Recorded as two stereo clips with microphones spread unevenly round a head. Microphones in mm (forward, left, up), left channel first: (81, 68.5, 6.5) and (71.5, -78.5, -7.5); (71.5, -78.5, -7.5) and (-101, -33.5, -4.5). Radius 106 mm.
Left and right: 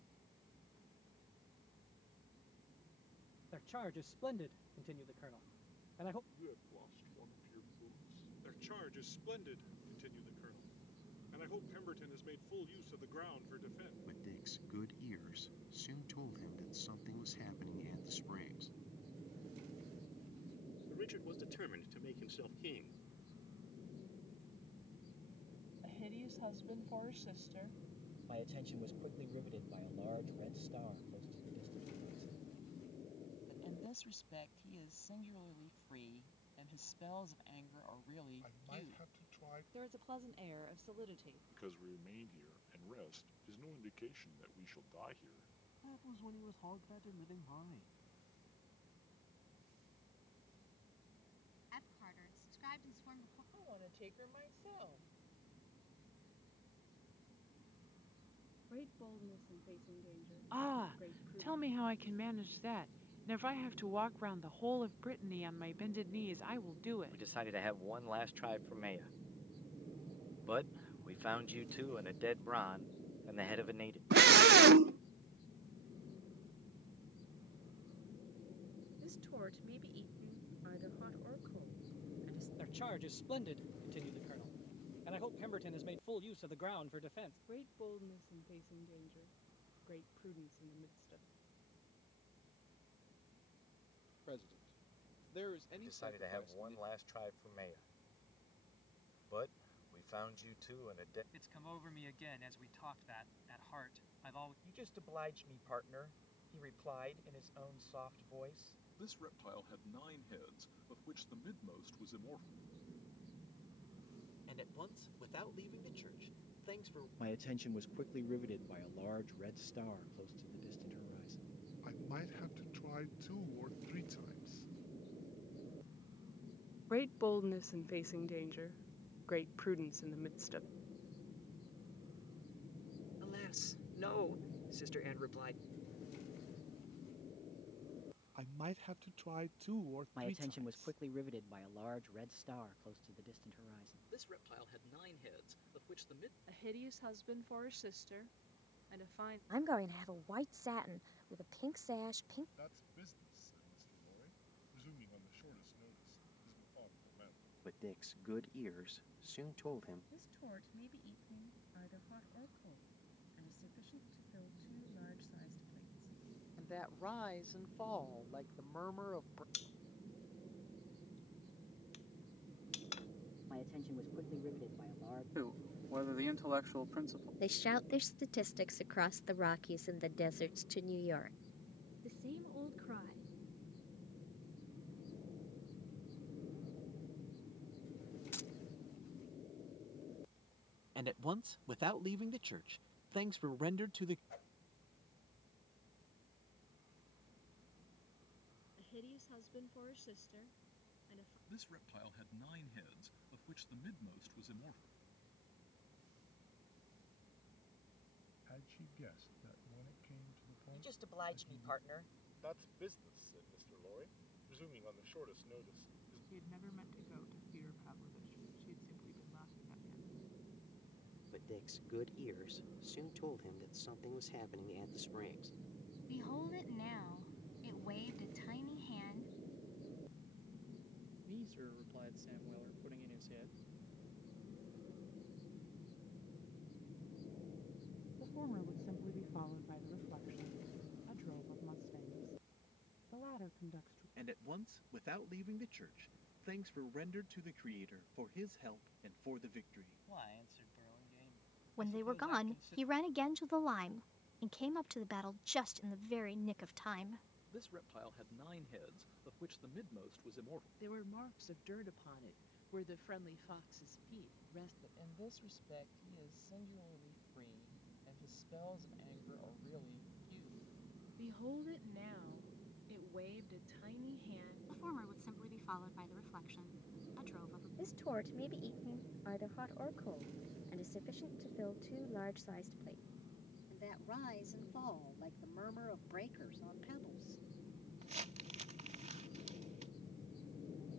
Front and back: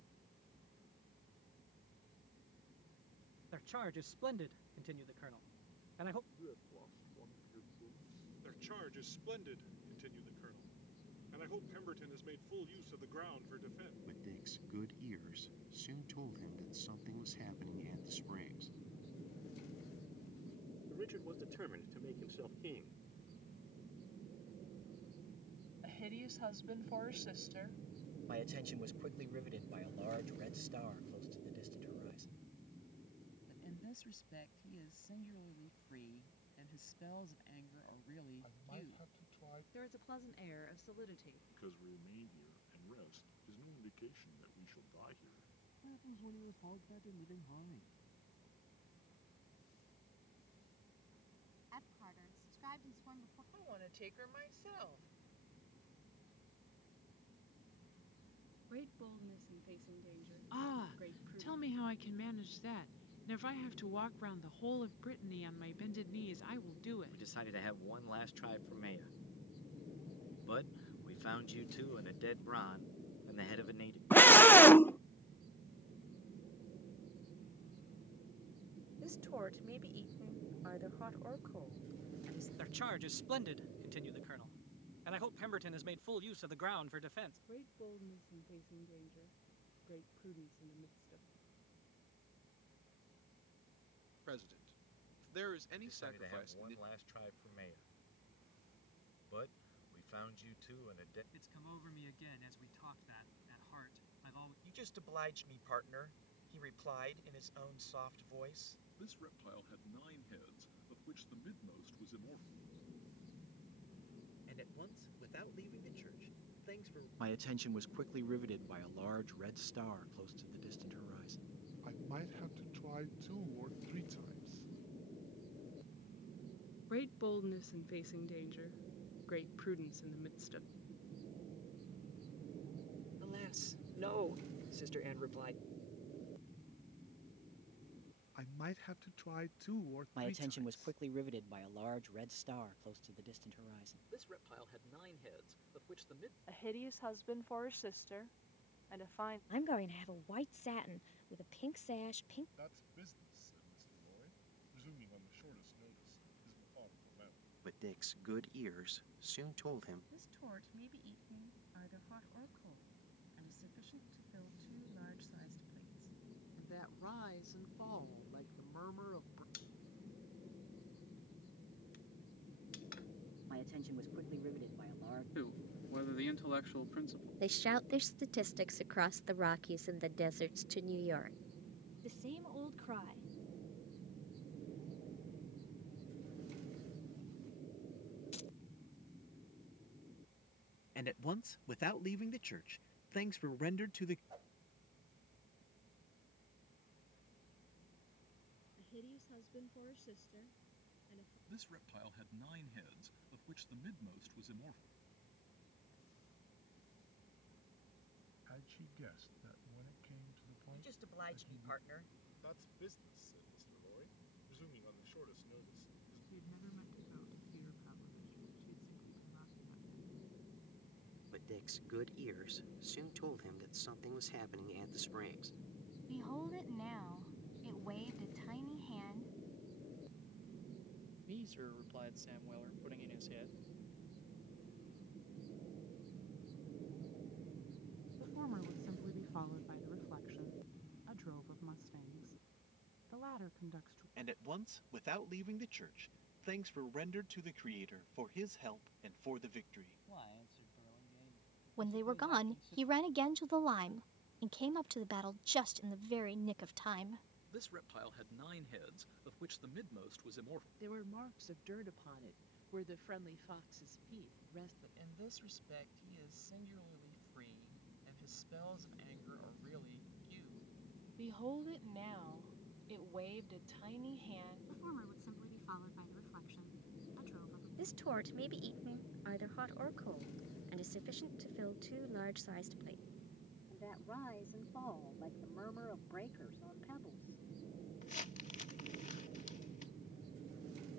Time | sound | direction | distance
3.5 | a man speaking | 160° left | ?
6.3 | a man speaking | 55° left | ?
8.4 | a man speaking | 120° left | ?
14.1 | a man speaking | 110° left | ?
20.9 | a man speaking | 85° left | ?
25.8 | a woman speaking | 155° right | ?
28.3 | a man speaking | 160° right | ?
33.5 | a woman speaking | 40° left | ?
38.4 | a man speaking | 50° left | ?
39.7 | a woman speaking | 40° right | ?
41.5 | a man speaking | straight ahead | ?
45.8 | a man speaking | 45° left | ?
51.7 | a woman speaking | 90° left | ?
53.5 | a woman speaking | 160° right | ?
58.7 | a woman speaking | 165° left | ?
60.5 | a woman speaking | 15° right | ?
67.1 | a man speaking | 15° right | ?
74.1 | a scream | 95° right | ?
79.0 | a woman speaking | 120° right | ?
82.6 | a man speaking | 150° left | ?
87.5 | a woman speaking | 45° left | ?
94.3 | a man speaking | 155° left | ?
95.8 | a man speaking | 20° left | ?
101.3 | a man speaking | 5° left | ?
104.6 | a man speaking | straight behind | ?
109.0 | a man speaking | 25° left | ?
114.5 | a man speaking | 35° left | ?
117.2 | a man speaking | 145° left | ?
121.8 | a man speaking | 105° left | ?
126.9 | a woman speaking | 15° left | ?
133.2 | a man speaking | 105° left | ?
138.3 | a man speaking | 45° right | ?
140.2 | a man speaking | straight behind | ?
144.1 | a man speaking | 80° left | ?
146.5 | a woman speaking | 95° right | ?
149.5 | a woman speaking | 35° right | ?
152.6 | a man speaking | 115° left | ?
157.6 | a man speaking | 170° left | ?
160.1 | a woman speaking | 135° left | ?
166.6 | a woman speaking | 5° left | ?
169.5 | a pop | 40° left | ?
173.5 | a man speaking | straight behind | ?
175.3 | a man speaking | 25° right | ?
177.4 | a woman speaking | 120° left | ?
182.0 | a woman speaking | 145° right | ?
188.3 | keys jangling | 25° left | ?
190.9 | a man speaking | 40° right | ?
194.3 | a whoosh | 95° left | ?
198.8 | a woman speaking | 45° left | ?
201.5 | a man speaking | 120° left | ?
208.5 | a man speaking | 135° left | ?
210.7 | a man speaking | 30° left | ?
212.4 | a man speaking | 10° right | ?
216.3 | a woman speaking | 5° left | ?
221.3 | a man speaking | 145° left | ?
226.1 | a woman speaking | 80° left | ?
231.3 | a man speaking | 150° right | ?
238.2 | a woman speaking | 145° left | ?
244.2 | a man speaking | 145° right | ?
250.1 | a man speaking | 55° left | ?
251.8 | a woman speaking | 170° left | ?
257.5 | a man speaking | straight behind | ?
260.8 | a woman speaking | 120° left | ?
264.8 | a woman speaking | 155° left | ?
271.2 | a woman speaking | 140° right | ?
274.7 | a woman speaking | straight ahead | ?
277.8 | a woman speaking | 165° left | ?
283.7 | a woman speaking | 65° left | ?
288.0 | crumpling | 55° right | ?